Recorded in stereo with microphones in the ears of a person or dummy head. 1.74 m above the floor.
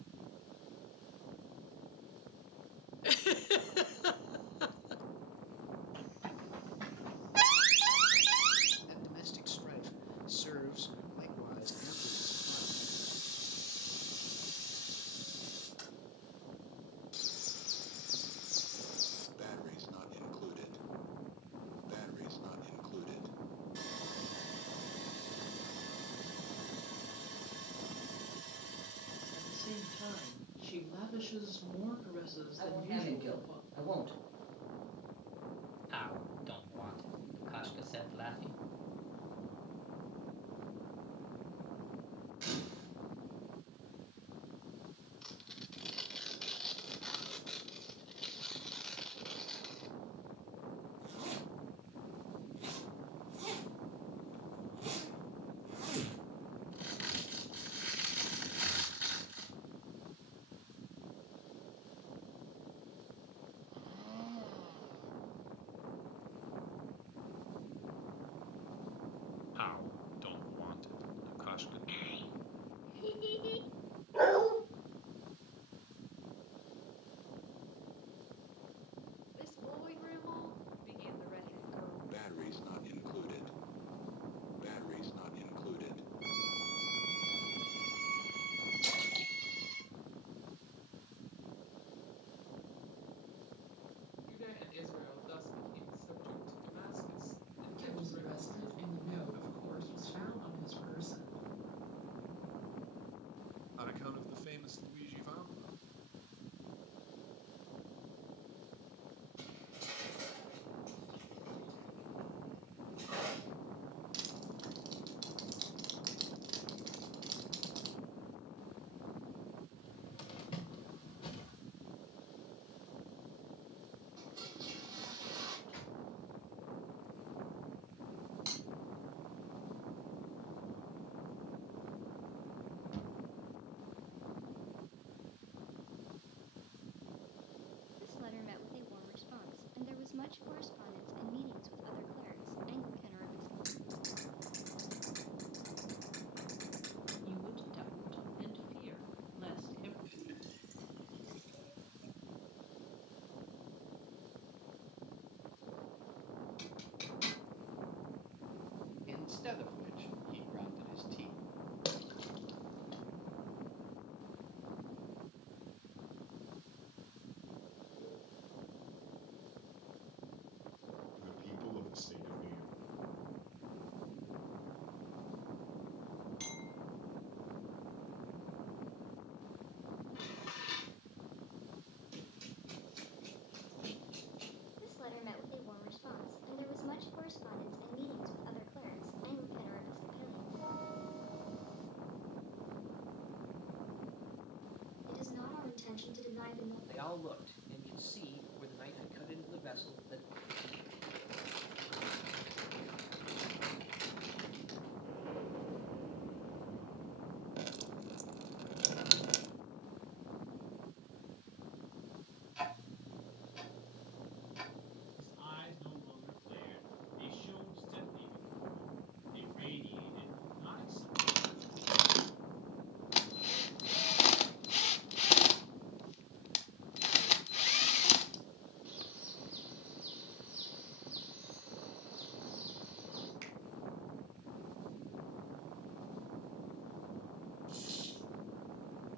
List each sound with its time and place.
3.0 s a giggle: 80° left, 0.5 m
5.9 s running footsteps: 20° right (ahead or behind), 7 m; by 8.2 s 15° right (ahead or behind), 8 m
7.4 s an alarm: 55° right (ahead or behind), 0.8 m
8.9 s a man speaking: 65° left (ahead or behind), 0.8 m
11.6 s a running tap: 20° left (ahead or behind), 5.5 m
15.8 s typing on a keyboard: 10° right (ahead or behind), 7.5 m
17.1 s a bird: 60° left (ahead or behind), 0.7 m
19.4 s breathing: 80° right, 0.9 m
23.8 s sawing: 60° right (ahead or behind), 4.5 m
29.3 s a woman speaking: 5° left (ahead or behind), 5 m
32.6 s a man speaking: 70° right (ahead or behind), 2.5 m
35.9 s a man speaking: centre (ahead or behind), 4 m
42.4 s a camera shutter: 65° right (ahead or behind), 3 m
45.2 s tearing paper: 5° left (ahead or behind), 0.9 m
51.0 s a zipper: 30° right (ahead or behind), 2.5 m
56.7 s a crack: 5° right (ahead or behind), 4 m
63.7 s a blender: 25° right (ahead or behind), 0.7 m
69.5 s a man speaking: 85° left, 0.8 m
71.9 s a child speaking: 45° left (ahead or behind), 1.3 m
74.1 s a dog barking: 5° left (ahead or behind), 2.5 m
79.3 s a woman speaking: 50° left (ahead or behind), 1.4 m
82.1 s breathing: 55° left (ahead or behind), 0.5 m
86.2 s a violin: 50° right (ahead or behind), 2 m
88.8 s a splash: centre (ahead or behind), 3.5 m
94.3 s a woman speaking: 45° left (ahead or behind), 4.5 m
97.8 s a woman speaking: 65° right (ahead or behind), 5 m
103.8 s a man speaking: 80° right, 0.8 m
109.4 s cutlery clinking: 15° right (ahead or behind), 5.5 m
114.1 s crushing: 20° right (ahead or behind), 1.2 m
119.7 s a cupboard door: 30° left (ahead or behind), 1.5 m
124.2 s a toilet flushing: 15° right (ahead or behind), 1.4 m
125.7 s a microwave: 10° left (ahead or behind), 5.5 m
128.5 s breaking glass: 15° right (ahead or behind), 7.5 m
132.9 s a thud: 15° right (ahead or behind), 4.5 m
138.0 s a woman speaking: 35° right (ahead or behind), 0.6 m
143.7 s cutlery clinking: 15° right (ahead or behind), 6.5 m
147.2 s a woman speaking: 5° right (ahead or behind), 2 m
150.1 s a splash: 65° right (ahead or behind), 3.5 m
156.6 s a zipper: 35° left (ahead or behind), 5 m
159.1 s a man speaking: 5° right (ahead or behind), 1.4 m
161.8 s a splash: 30° left (ahead or behind), 1.0 m
168.0 s a cowbell: 55° left (ahead or behind), 2 m
171.2 s a man speaking: 70° right (ahead or behind), 4 m
176.4 s a clink: 5° left (ahead or behind), 3 m
180.2 s dishes clattering: 55° left (ahead or behind), 1.3 m
182.1 s running footsteps: 35° right (ahead or behind), 5.5 m; by 184.7 s centre (ahead or behind), 5 m
184.8 s a woman speaking: 20° left (ahead or behind), 1.3 m
190.5 s a bell: centre (ahead or behind), 6.5 m
195.1 s a woman speaking: 45° left (ahead or behind), 5 m
196.9 s a man speaking: 10° left (ahead or behind), 1.6 m
200.3 s crumpling: 45° right (ahead or behind), 3 m
205.0 s an explosion: 15° right (ahead or behind), 7 m
207.6 s dripping: 80° right, 0.9 m
212.6 s ticking: 5° right (ahead or behind), 4 m
215.2 s a man speaking: 30° right (ahead or behind), 6 m
221.2 s chewing: 85° right, 0.8 m
223.1 s a drill: 35° left (ahead or behind), 0.6 m
228.8 s a bird: 5° right (ahead or behind), 1.4 m
233.4 s a finger snap: 85° right, 3 m
237.7 s a dropped coin: 35° right (ahead or behind), 5.5 m